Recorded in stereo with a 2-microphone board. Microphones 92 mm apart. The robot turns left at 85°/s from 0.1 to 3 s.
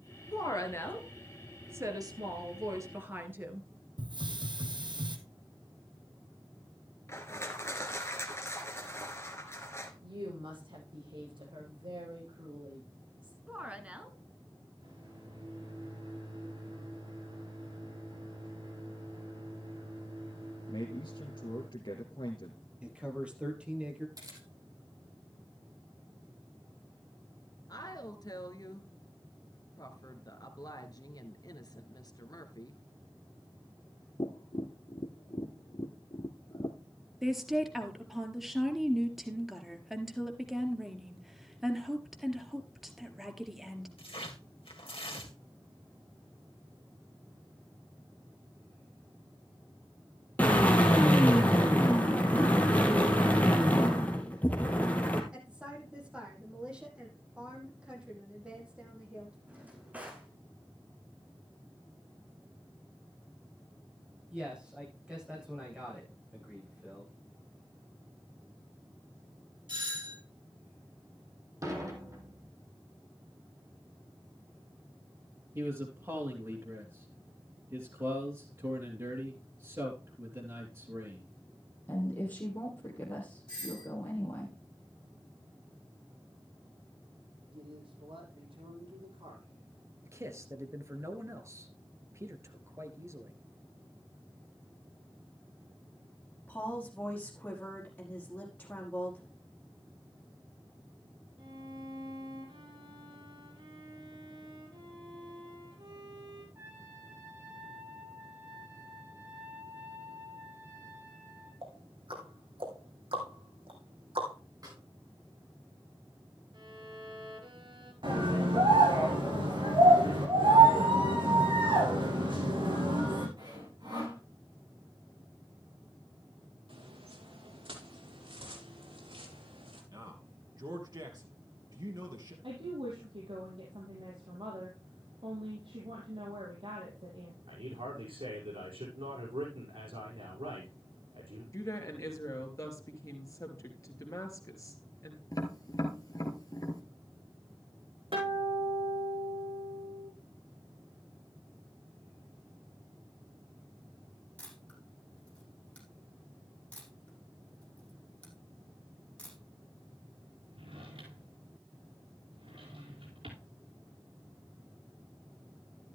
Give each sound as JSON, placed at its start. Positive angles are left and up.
{"t": 0.3, "sound": "a woman speaking", "azimuth_deg": 80, "distance_m": 1.9}
{"t": 4.0, "sound": "a hiss", "side_deg": -60, "distance_m": 1.5}
{"t": 7.1, "sound": "crushing", "side_deg": 30, "distance_m": 1.6}
{"t": 10.0, "sound": "a woman speaking", "side_deg": -65, "distance_m": 7.5}
{"t": 13.5, "sound": "a woman speaking", "side_deg": -15, "distance_m": 1.3}
{"t": 14.8, "sound": "a microwave", "side_deg": -55, "distance_m": 8.5}
{"t": 20.7, "sound": "a man speaking", "side_deg": 50, "distance_m": 1.7}
{"t": 22.8, "sound": "a man speaking", "side_deg": -10, "distance_m": 2.0}
{"t": 24.2, "sound": "a camera shutter", "side_deg": -40, "distance_m": 3.5}
{"t": 27.7, "sound": "a woman speaking", "side_deg": 45, "distance_m": 1.5}
{"t": 34.2, "sound": "tapping", "side_deg": 65, "distance_m": 1.3}
{"t": 37.2, "sound": "a woman speaking", "side_deg": 0, "distance_m": 2.0}
{"t": 44.0, "sound": "tearing paper", "side_deg": 75, "distance_m": 2.5}
{"t": 50.4, "sound": "a drill", "side_deg": 15, "distance_m": 3.0}
{"t": 55.3, "sound": "a woman speaking", "side_deg": -10, "distance_m": 4.5}
{"t": 59.5, "sound": "a drawer", "side_deg": -15, "distance_m": 3.0}
{"t": 64.3, "sound": "a man speaking", "side_deg": -10, "distance_m": 9.5}
{"t": 69.7, "sound": "a doorbell", "side_deg": -60, "distance_m": 3.5}
{"t": 71.6, "sound": "dishes clattering", "side_deg": -35, "distance_m": 3.0}
{"t": 75.5, "sound": "a man speaking", "side_deg": -35, "distance_m": 2.5}
{"t": 81.9, "sound": "a woman speaking", "side_deg": 20, "distance_m": 3.5}
{"t": 83.5, "sound": "a doorbell", "side_deg": 10, "distance_m": 9.0}
{"t": 87.5, "sound": "a man speaking", "side_deg": -75, "distance_m": 6.0}
{"t": 90.0, "sound": "a man speaking", "side_deg": -30, "distance_m": 1.6}
{"t": 96.5, "sound": "a woman speaking", "side_deg": 20, "distance_m": 5.5}
{"t": 101.4, "sound": "a violin", "side_deg": -60, "distance_m": 4.0}
{"t": 106.5, "sound": "a trumpet", "side_deg": -20, "distance_m": 9.5}
{"t": 111.6, "sound": "ticking", "side_deg": -75, "distance_m": 3.5}
{"t": 114.6, "sound": "a snare drum", "side_deg": -40, "distance_m": 7.5}
{"t": 116.5, "sound": "a violin", "side_deg": -55, "distance_m": 1.9}
{"t": 118.0, "sound": "a scream", "side_deg": -65, "distance_m": 7.0}
{"t": 123.4, "sound": "sawing", "side_deg": -50, "distance_m": 9.0}
{"t": 126.7, "sound": "footsteps", "side_deg": -80, "distance_m": 3.5}
{"t": 129.9, "sound": "a man speaking", "side_deg": -45, "distance_m": 2.0}
{"t": 132.4, "sound": "a woman speaking", "side_deg": -70, "distance_m": 4.5}
{"t": 137.5, "sound": "a man speaking", "side_deg": -80, "distance_m": 7.5}
{"t": 141.5, "sound": "a woman speaking", "side_deg": 35, "distance_m": 2.5}
{"t": 145.3, "sound": "tapping", "side_deg": 40, "distance_m": 1.8}
{"t": 148.1, "sound": "a guitar", "side_deg": -80, "distance_m": 8.0}
{"t": 154.4, "sound": "a camera shutter", "side_deg": 15, "distance_m": 5.0}
{"t": 160.5, "sound": "a drawer", "side_deg": -85, "distance_m": 6.5}